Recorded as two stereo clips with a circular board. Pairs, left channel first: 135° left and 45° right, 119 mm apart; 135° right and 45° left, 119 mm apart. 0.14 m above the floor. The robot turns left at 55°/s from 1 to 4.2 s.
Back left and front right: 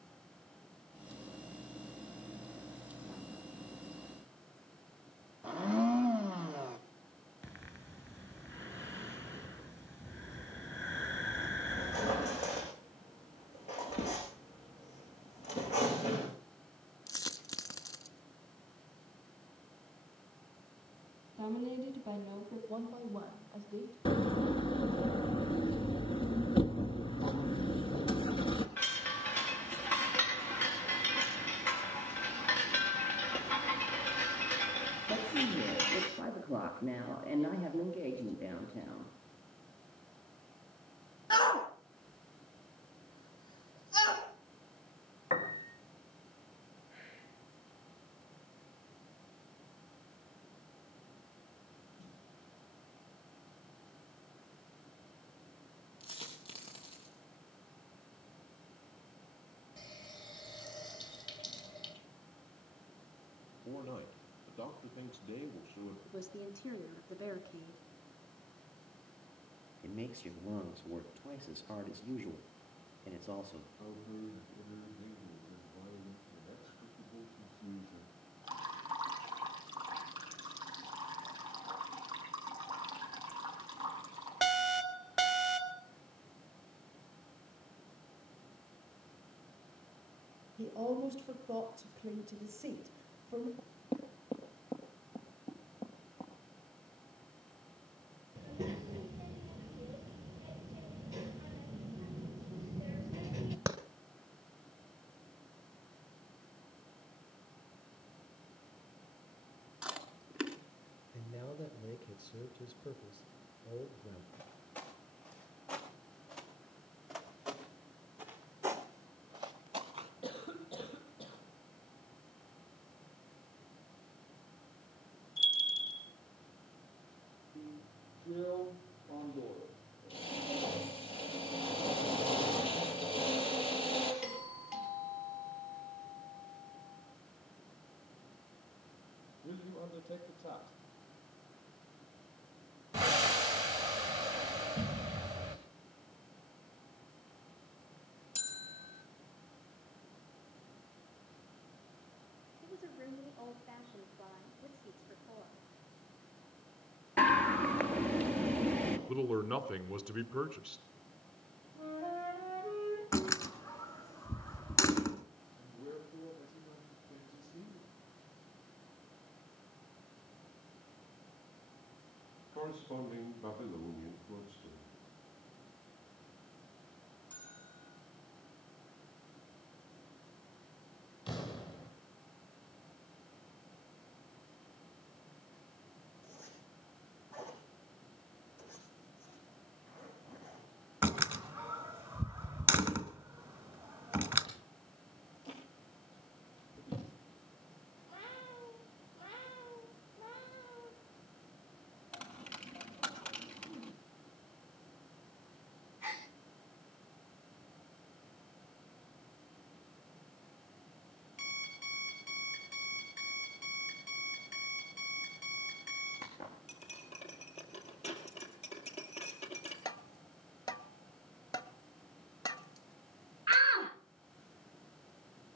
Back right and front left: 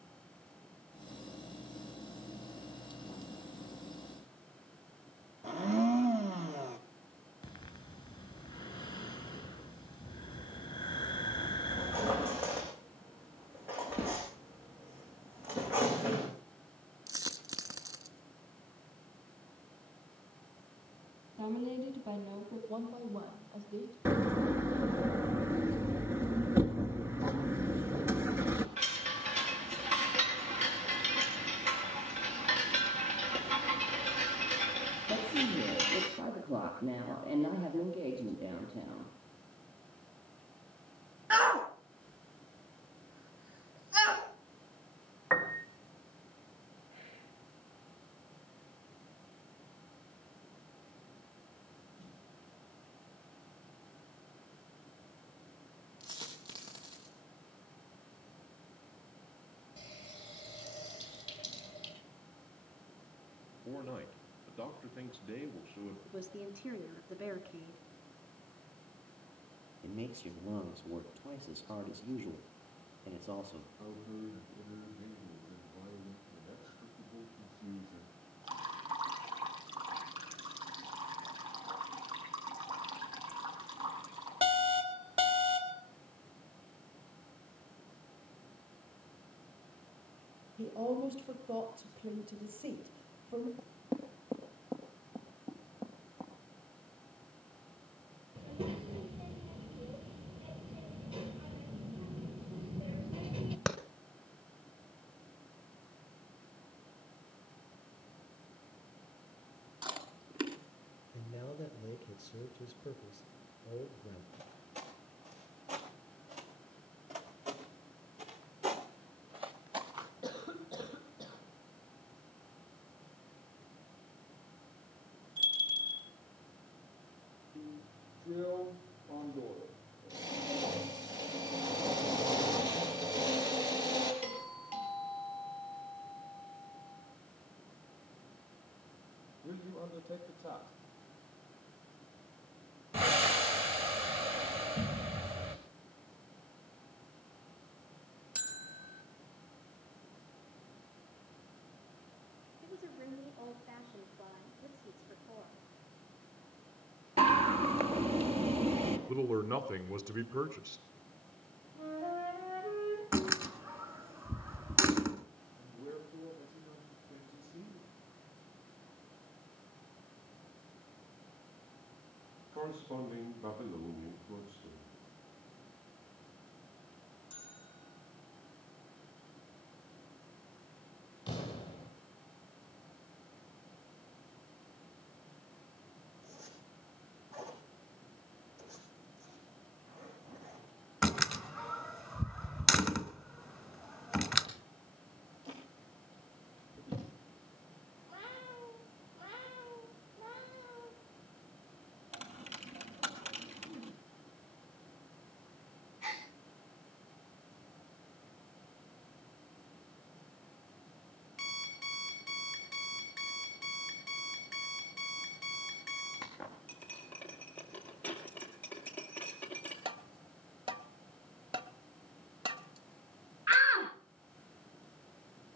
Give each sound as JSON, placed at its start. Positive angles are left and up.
{"t": 5.4, "sound": "a blender", "azimuth_deg": 35, "distance_m": 1.4}
{"t": 7.4, "sound": "breathing", "azimuth_deg": -165, "distance_m": 2.0}
{"t": 11.7, "sound": "a squeak", "azimuth_deg": 115, "distance_m": 6.5}
{"t": 17.1, "sound": "a dropped coin", "azimuth_deg": 90, "distance_m": 0.8}
{"t": 21.4, "sound": "a woman speaking", "azimuth_deg": 15, "distance_m": 4.0}
{"t": 22.7, "sound": "a woman speaking", "azimuth_deg": 25, "distance_m": 6.0}
{"t": 24.1, "sound": "a door slam", "azimuth_deg": 110, "distance_m": 1.3}
{"t": 28.8, "sound": "a chime", "azimuth_deg": 60, "distance_m": 4.0}
{"t": 35.1, "sound": "a woman speaking", "azimuth_deg": 60, "distance_m": 2.5}
{"t": 41.3, "sound": "a shout", "azimuth_deg": 115, "distance_m": 2.0}
{"t": 45.3, "sound": "a piano", "azimuth_deg": 140, "distance_m": 2.5}
{"t": 46.9, "sound": "whispering", "azimuth_deg": 40, "distance_m": 3.0}
{"t": 52.0, "sound": "a snare drum", "azimuth_deg": 145, "distance_m": 3.5}
{"t": 56.0, "sound": "a dropped coin", "azimuth_deg": 90, "distance_m": 5.0}
{"t": 59.8, "sound": "a running tap", "azimuth_deg": 180, "distance_m": 2.5}
{"t": 63.6, "sound": "a man speaking", "azimuth_deg": 125, "distance_m": 2.5}
{"t": 66.0, "sound": "a woman speaking", "azimuth_deg": 105, "distance_m": 1.7}
{"t": 69.8, "sound": "a man speaking", "azimuth_deg": 55, "distance_m": 2.5}
{"t": 73.8, "sound": "a man speaking", "azimuth_deg": 90, "distance_m": 4.5}
{"t": 78.4, "sound": "dripping", "azimuth_deg": 10, "distance_m": 5.5}
{"t": 84.4, "sound": "an alarm", "azimuth_deg": 45, "distance_m": 1.3}
{"t": 90.6, "sound": "a woman speaking", "azimuth_deg": 15, "distance_m": 3.0}
{"t": 93.6, "sound": "knocking", "azimuth_deg": 100, "distance_m": 2.5}
{"t": 98.3, "sound": "a child speaking", "azimuth_deg": 10, "distance_m": 1.8}
{"t": 103.7, "sound": "a clap", "azimuth_deg": -50, "distance_m": 0.9}
{"t": 109.8, "sound": "chewing", "azimuth_deg": 35, "distance_m": 1.3}
{"t": 111.1, "sound": "a man speaking", "azimuth_deg": 175, "distance_m": 1.8}
{"t": 114.3, "sound": "footsteps", "azimuth_deg": 60, "distance_m": 4.0}
{"t": 120.2, "sound": "a cough", "azimuth_deg": 95, "distance_m": 4.5}
{"t": 125.4, "sound": "a bell", "azimuth_deg": 85, "distance_m": 3.0}
{"t": 127.5, "sound": "a drill", "azimuth_deg": 105, "distance_m": 4.0}
{"t": 134.2, "sound": "a doorbell", "azimuth_deg": 35, "distance_m": 5.0}
{"t": 139.4, "sound": "a man speaking", "azimuth_deg": 115, "distance_m": 4.0}
{"t": 142.9, "sound": "breathing", "azimuth_deg": 15, "distance_m": 2.5}
{"t": 148.3, "sound": "a bell", "azimuth_deg": 125, "distance_m": 1.3}
{"t": 152.6, "sound": "a woman speaking", "azimuth_deg": 50, "distance_m": 7.0}
{"t": 157.2, "sound": "a scream", "azimuth_deg": 60, "distance_m": 2.0}
{"t": 159.1, "sound": "a man speaking", "azimuth_deg": 30, "distance_m": 1.5}
{"t": 161.8, "sound": "a flute", "azimuth_deg": 80, "distance_m": 10.0}
{"t": 163.1, "sound": "a door slam", "azimuth_deg": 95, "distance_m": 1.3}
{"t": 165.6, "sound": "a man speaking", "azimuth_deg": 80, "distance_m": 7.5}
{"t": 172.5, "sound": "a man speaking", "azimuth_deg": 85, "distance_m": 8.0}
{"t": 177.3, "sound": "a bell", "azimuth_deg": 180, "distance_m": 5.0}
{"t": 181.3, "sound": "an explosion", "azimuth_deg": 180, "distance_m": 3.0}
{"t": 186.2, "sound": "a zipper", "azimuth_deg": 60, "distance_m": 7.5}
{"t": 191.0, "sound": "a door slam", "azimuth_deg": -50, "distance_m": 1.0}
{"t": 194.5, "sound": "chewing", "azimuth_deg": 85, "distance_m": 7.0}
{"t": 198.1, "sound": "a cat meowing", "azimuth_deg": 90, "distance_m": 4.0}
{"t": 202.1, "sound": "a dropped coin", "azimuth_deg": 55, "distance_m": 1.3}
{"t": 206.0, "sound": "a gasp", "azimuth_deg": 30, "distance_m": 3.0}
{"t": 211.4, "sound": "an alarm clock", "azimuth_deg": 135, "distance_m": 4.5}
{"t": 216.7, "sound": "cutlery clinking", "azimuth_deg": 150, "distance_m": 2.0}
{"t": 219.8, "sound": "tapping", "azimuth_deg": 80, "distance_m": 0.6}
{"t": 223.5, "sound": "a shout", "azimuth_deg": 0, "distance_m": 2.5}